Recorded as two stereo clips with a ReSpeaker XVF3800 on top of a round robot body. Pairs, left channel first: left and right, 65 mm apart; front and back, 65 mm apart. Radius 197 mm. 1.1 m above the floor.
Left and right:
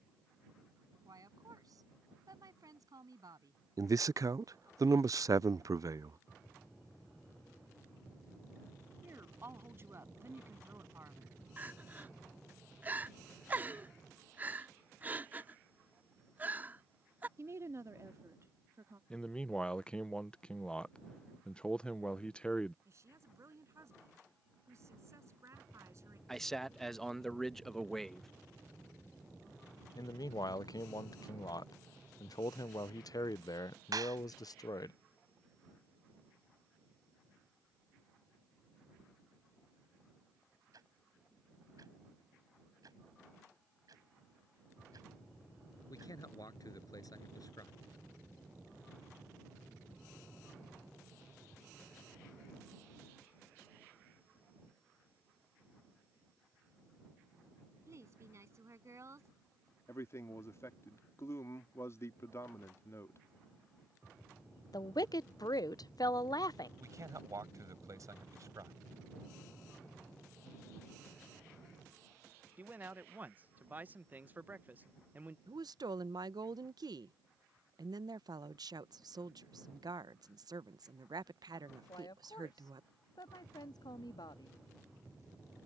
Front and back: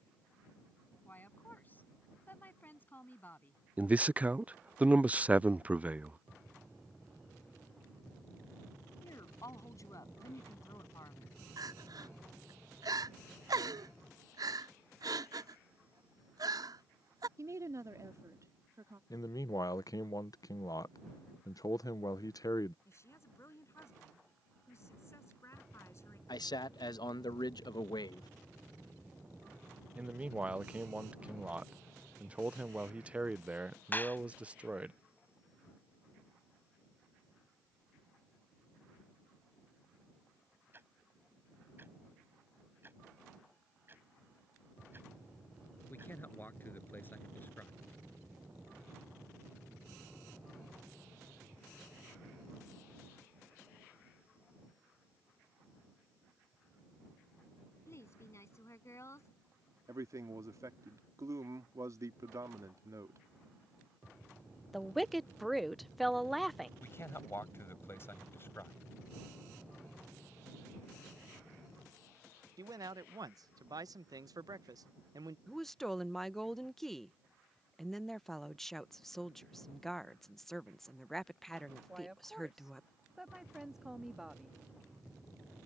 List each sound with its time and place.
1.1 s a woman speaking: 65° right
3.8 s a man speaking: 110° right
9.0 s a woman speaking: 40° right
11.6 s crying: 155° right
17.4 s a woman speaking: 140° right
19.1 s a man speaking: 15° left
22.9 s a woman speaking: 45° right
26.3 s a man speaking: 5° left
29.9 s a man speaking: 110° left
33.9 s a clap: 60° right
40.7 s ticking: 125° right
45.9 s a man speaking: 60° left
57.9 s a woman speaking: 45° right
59.9 s a man speaking: 140° left
64.7 s a woman speaking: 90° left
66.8 s a man speaking: 55° right
72.6 s a man speaking: 155° right
75.5 s a woman speaking: 85° right
81.9 s a woman speaking: 95° left